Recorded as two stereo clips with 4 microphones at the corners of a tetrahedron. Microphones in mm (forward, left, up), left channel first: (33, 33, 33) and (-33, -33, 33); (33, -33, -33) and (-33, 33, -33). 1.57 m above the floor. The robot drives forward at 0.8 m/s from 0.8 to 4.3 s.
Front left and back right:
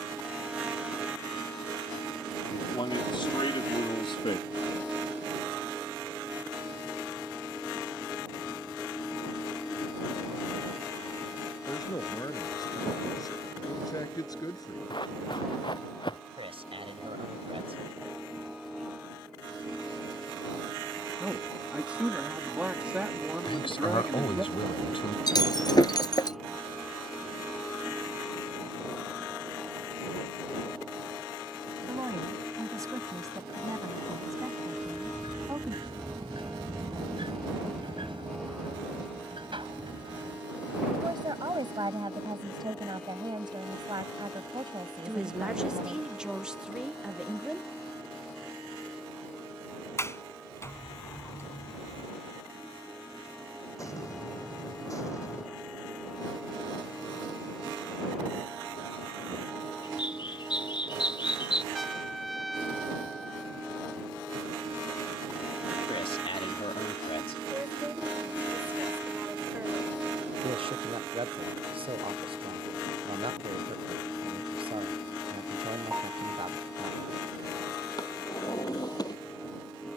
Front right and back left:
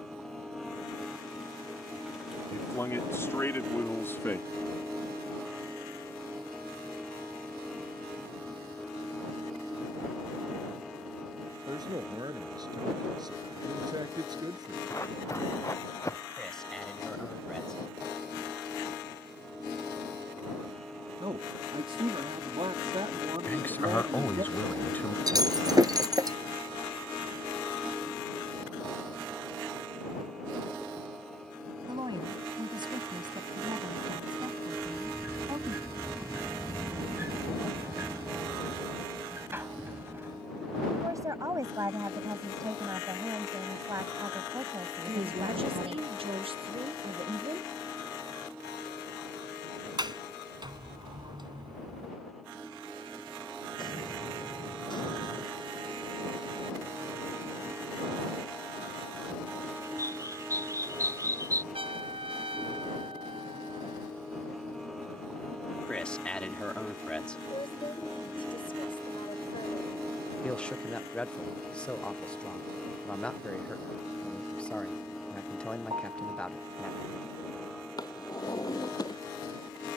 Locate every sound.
2.5 s a man speaking: 15° left; by 4.4 s 20° left
11.7 s a man speaking: 90° left
14.9 s running footsteps: 10° left; by 16.2 s 15° left
16.4 s a man speaking: 130° right
21.2 s a man speaking: 150° left
23.4 s a man speaking: 25° left
25.3 s breaking glass: 90° left
31.9 s a woman speaking: 170° left
34.8 s a sliding door: 160° right
41.0 s a woman speaking: 175° right
45.0 s a woman speaking: 140° left
50.0 s a sliding door: 100° left
53.8 s an explosion: 10° right
59.8 s a bird: 80° left
61.7 s a trumpet: 135° left
65.9 s a man speaking: 35° left
67.5 s a woman speaking: 65° right
70.4 s a man speaking: 125° right
75.9 s a piano: 150° left
78.0 s a drawer: straight ahead